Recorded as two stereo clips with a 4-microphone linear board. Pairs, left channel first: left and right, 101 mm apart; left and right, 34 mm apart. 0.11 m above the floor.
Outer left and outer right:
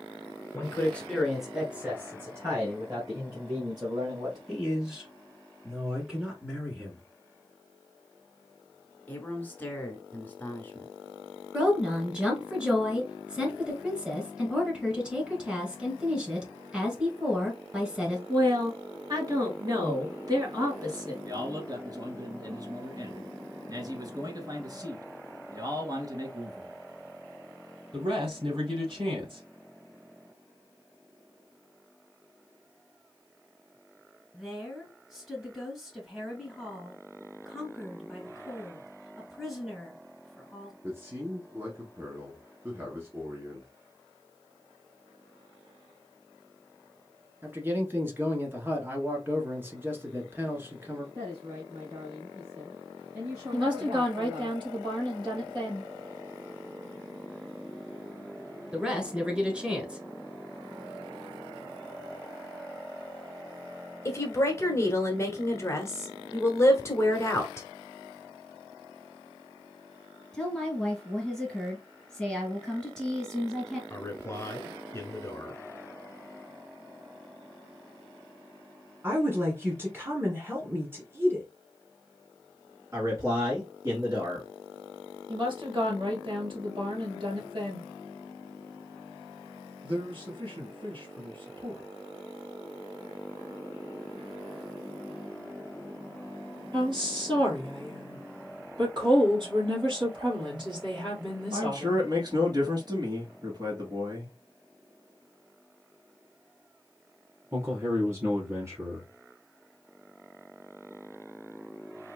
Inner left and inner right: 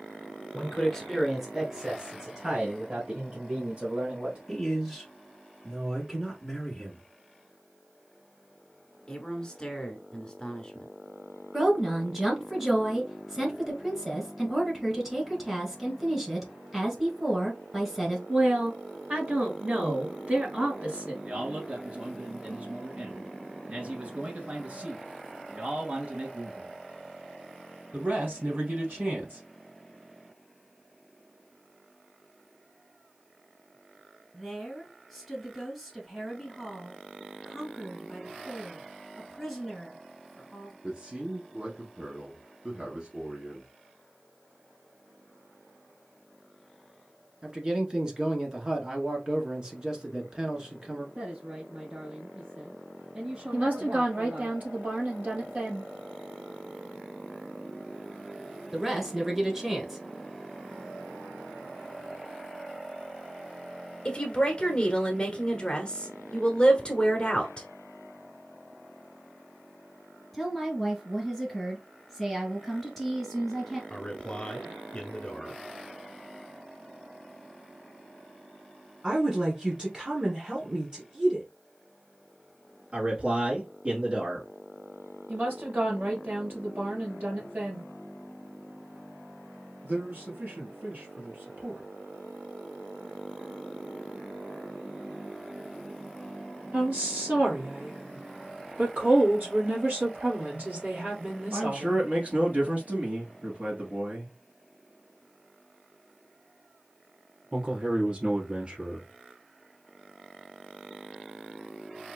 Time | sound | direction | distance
0.5 | a man speaking | 25° left (ahead or behind) | 1.3 m
4.5 | a man speaking | 5° right (ahead or behind) | 1.2 m
9.1 | a man speaking | 20° left (ahead or behind) | 1.1 m
11.5 | a woman speaking | 10° right (ahead or behind) | 1.6 m
18.3 | a woman speaking | 40° right (ahead or behind) | 2.0 m
21.2 | a man speaking | 40° right (ahead or behind) | 1.3 m
27.9 | a man speaking | 55° right (ahead or behind) | 3.5 m
34.3 | a woman speaking | 5° right (ahead or behind) | 1.7 m
40.8 | a man speaking | 25° right (ahead or behind) | 1.3 m
47.4 | a man speaking | 20° right (ahead or behind) | 1.2 m
51.1 | a woman speaking | 35° right (ahead or behind) | 3 m
53.5 | a woman speaking | 50° right (ahead or behind) | 2.5 m
58.7 | a man speaking | 10° right (ahead or behind) | 1.3 m
64.0 | a woman speaking | 25° left (ahead or behind) | 1.2 m
70.3 | a woman speaking | 5° left (ahead or behind) | 1.4 m
73.9 | a man speaking | 25° left (ahead or behind) | 1.1 m
79.0 | a woman speaking | 25° right (ahead or behind) | 1.5 m
82.9 | a man speaking | 30° right (ahead or behind) | 1.8 m
85.3 | a woman speaking | 55° right (ahead or behind) | 2.5 m
89.8 | a man speaking | 55° right (ahead or behind) | 2.5 m
96.7 | a woman speaking | 50° right (ahead or behind) | 2.5 m
101.5 | a man speaking | 45° right (ahead or behind) | 1.5 m
107.5 | a man speaking | 30° right (ahead or behind) | 3 m